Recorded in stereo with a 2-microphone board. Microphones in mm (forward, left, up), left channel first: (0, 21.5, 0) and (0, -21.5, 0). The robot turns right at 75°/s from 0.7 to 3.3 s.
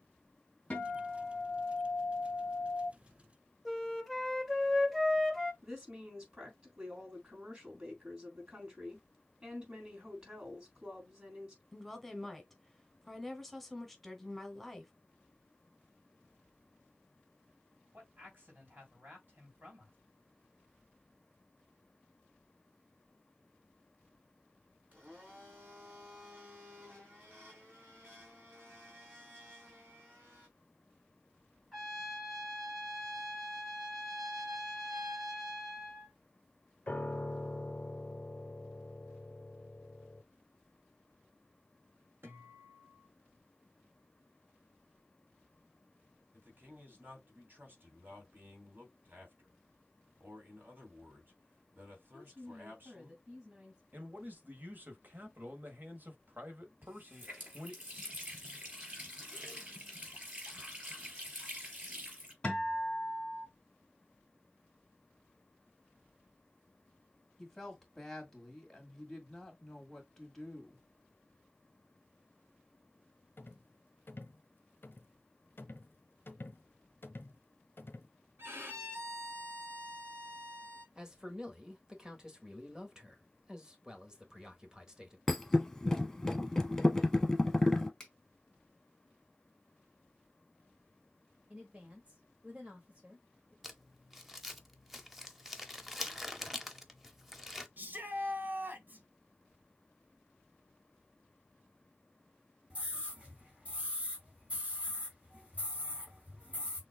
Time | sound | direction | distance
0.7 | a guitar | 135° left | 2.5 m
3.6 | a flute | 5° right (ahead or behind) | 1.0 m
5.6 | a woman speaking | 30° right (ahead or behind) | 4 m
11.7 | a woman speaking | centre (ahead or behind) | 1.5 m
17.9 | a man speaking | 45° right (ahead or behind) | 3 m
24.9 | a blender | 40° right (ahead or behind) | 3.5 m
31.7 | a trumpet | 5° right (ahead or behind) | 2 m
36.9 | a piano | 30° left (ahead or behind) | 1.0 m
42.2 | a guitar | 65° right (ahead or behind) | 2 m
46.3 | a man speaking | 50° right (ahead or behind) | 2.5 m
52.1 | a woman speaking | 25° right (ahead or behind) | 3 m
53.9 | a man speaking | 45° right (ahead or behind) | 1.3 m
56.8 | a running tap | 35° right (ahead or behind) | 4 m
62.4 | a guitar | 20° left (ahead or behind) | 2.5 m
67.4 | a woman speaking | 10° left (ahead or behind) | 1.8 m
73.4 | a rattle | 50° left (ahead or behind) | 0.8 m
78.4 | a violin | 60° right (ahead or behind) | 1.7 m
81.0 | a man speaking | 20° right (ahead or behind) | 1.2 m
85.3 | a thud | 10° left (ahead or behind) | 1.1 m
88.0 | a finger snap | 10° left (ahead or behind) | 1.7 m
91.5 | a woman speaking | 25° right (ahead or behind) | 1.4 m
93.6 | crumpling | 5° right (ahead or behind) | 0.7 m
97.8 | a shout | 45° right (ahead or behind) | 1.2 m
102.7 | a scream | 30° right (ahead or behind) | 2 m